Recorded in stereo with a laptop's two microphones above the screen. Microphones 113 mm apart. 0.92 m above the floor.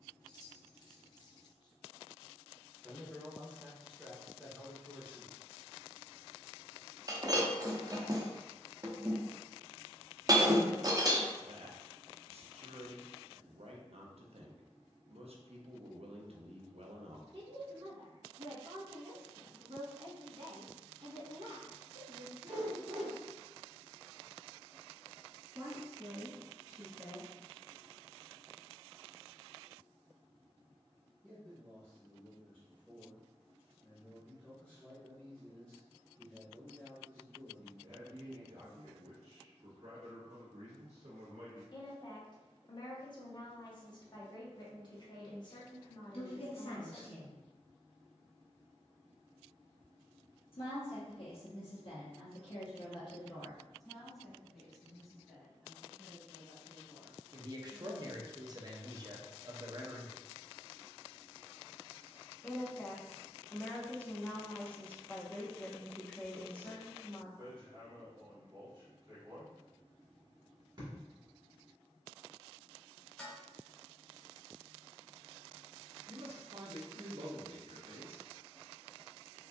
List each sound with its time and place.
0.2 s keys jangling: 35° left (ahead or behind), 0.6 m
2.8 s a man speaking: 10° right (ahead or behind), 0.8 m
7.1 s breaking glass: 35° right (ahead or behind), 0.5 m
11.4 s a man speaking: 60° right (ahead or behind), 0.8 m
17.3 s a woman speaking: 55° right (ahead or behind), 1.2 m
22.4 s a whoosh: 85° right, 0.9 m
25.6 s a woman speaking: 20° right (ahead or behind), 1.4 m
31.2 s a man speaking: 5° left (ahead or behind), 0.9 m
37.8 s a man speaking: 70° right (ahead or behind), 1.7 m
41.7 s a woman speaking: 40° left (ahead or behind), 1.2 m
46.1 s a woman speaking: 55° left (ahead or behind), 1.5 m
50.5 s a woman speaking: 55° left (ahead or behind), 1.2 m
53.8 s a woman speaking: centre (ahead or behind), 1.1 m
57.3 s a man speaking: 35° right (ahead or behind), 0.6 m
62.4 s a woman speaking: 15° left (ahead or behind), 0.7 m
67.4 s hammering: 40° right (ahead or behind), 1.8 m
73.2 s dishes clattering: 5° left (ahead or behind), 0.7 m
76.1 s a man speaking: 55° right (ahead or behind), 0.8 m